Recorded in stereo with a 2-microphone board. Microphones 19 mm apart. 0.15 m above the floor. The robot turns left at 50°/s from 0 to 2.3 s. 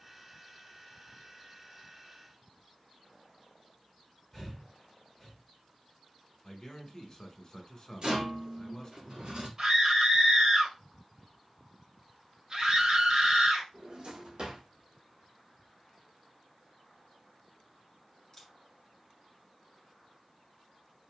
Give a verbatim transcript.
I guarantee such and such a sum. I must...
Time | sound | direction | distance
4.3 | breathing | 15° left (ahead or behind) | 2.5 m
6.4 | a man speaking | 35° left (ahead or behind) | 1.3 m
8.0 | a rattle | 40° right (ahead or behind) | 3 m
9.6 | a scream | 25° right (ahead or behind) | 3.5 m
13.7 | a drawer | 40° right (ahead or behind) | 3 m
18.3 | a camera shutter | 20° left (ahead or behind) | 2.0 m